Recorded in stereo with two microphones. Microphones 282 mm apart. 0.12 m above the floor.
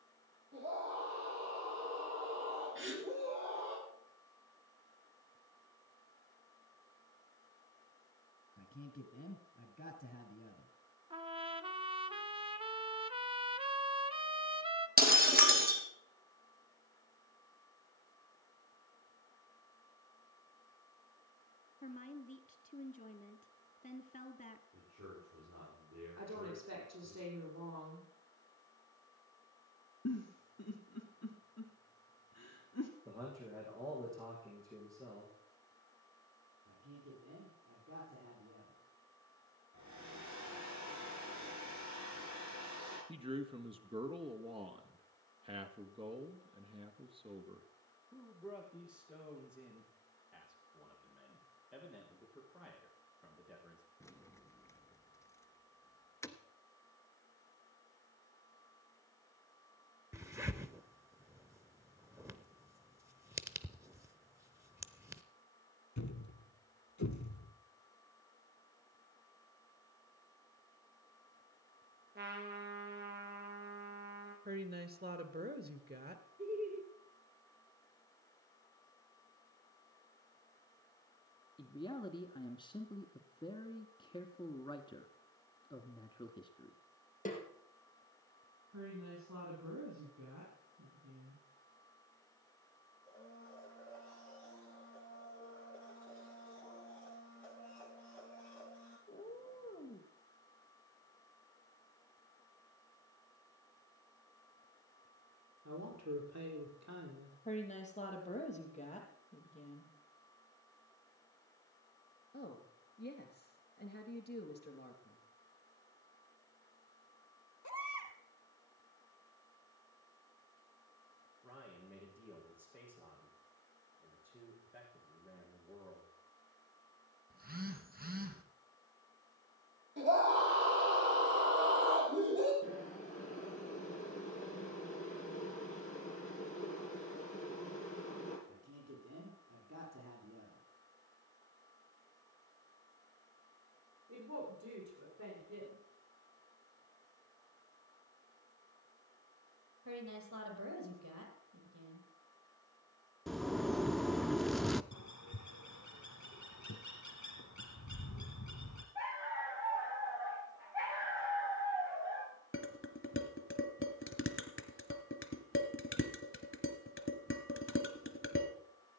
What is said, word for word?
I can't get them. I've got to have the other. Her mind leaped to enjoyment, then fell back. The church was not there. I don't expect to stay here long. The hunter had all the talking to himself. I can't get them. I've got to have the other. He drew from his girdle a wand, half of gold and half of silver. Who brought these stones in? Asked one of the men, evidently the proprietor, from the deference. Pretty nice lot of burrows you've got. In reality, I am simply a very careful writer of natural history. Pretty nice lot of burrows you've got. Yeah. I want to repay with kindness. Pretty nice lot of burrows you've got. Again. Oh, yes. And how do you do, Mister Larkin? Ryan made a deal with Space Lobby, and the two effectively ran the world. To have the other. It won't do to offend him. Pretty nice lot of burrows you've got. Again.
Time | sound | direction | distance
0.5 | a scream | 40° right (ahead or behind) | 6.5 m
2.8 | a gasp | 45° right (ahead or behind) | 3 m
8.6 | a man speaking | 35° left (ahead or behind) | 1.9 m
11.1 | a trumpet | 20° right (ahead or behind) | 0.7 m
15.0 | breaking glass | 30° right (ahead or behind) | 2.5 m
21.8 | a woman speaking | 25° left (ahead or behind) | 1.3 m
24.7 | a man speaking | 70° right (ahead or behind) | 8.5 m
26.2 | a woman speaking | 65° right (ahead or behind) | 5.5 m
30.1 | a giggle | 60° left (ahead or behind) | 3 m
33.0 | a man speaking | 10° right (ahead or behind) | 6 m
36.6 | a man speaking | 65° right (ahead or behind) | 7.5 m
39.7 | a hair dryer | 80° right | 8 m
43.1 | a man speaking | 20° right (ahead or behind) | 1.6 m
48.1 | a man speaking | 5° right (ahead or behind) | 5.5 m
54.0 | keys jangling | 10° left (ahead or behind) | 1.0 m
60.1 | a crack | 10° right (ahead or behind) | 0.8 m
66.0 | a thud | 75° left (ahead or behind) | 1.1 m
72.2 | a trumpet | 35° right (ahead or behind) | 4 m
74.5 | a woman speaking | 35° right (ahead or behind) | 1.5 m
76.4 | laughter | 30° right (ahead or behind) | 3 m
81.6 | a man speaking | 15° left (ahead or behind) | 1.1 m
87.2 | a snare drum | 25° left (ahead or behind) | 4 m
88.7 | a woman speaking | 80° right | 7 m
93.1 | a blender | 5° left (ahead or behind) | 6 m
99.1 | a cat meowing | 30° left (ahead or behind) | 2.5 m
105.7 | a man speaking | 70° right (ahead or behind) | 4.5 m
107.5 | a woman speaking | 25° left (ahead or behind) | 4 m
112.3 | a woman speaking | 35° left (ahead or behind) | 3.5 m
117.6 | a baby crying | 75° left (ahead or behind) | 2 m
121.4 | a man speaking | 5° right (ahead or behind) | 7.5 m
127.3 | a phone buzzing | 30° right (ahead or behind) | 1.4 m
130.0 | a scream | 40° right (ahead or behind) | 10 m
132.6 | boiling | 25° left (ahead or behind) | 4.5 m
138.5 | a man speaking | 65° right (ahead or behind) | 6 m
144.1 | a woman speaking | 70° right (ahead or behind) | 9 m
149.8 | a woman speaking | 70° right (ahead or behind) | 5 m
153.3 | a zipper | centre (ahead or behind) | 0.5 m
154.9 | a bird | 80° left | 2.5 m
158.9 | a dog barking | 10° right (ahead or behind) | 6.5 m
162.5 | dishes clattering | 45° left (ahead or behind) | 1.3 m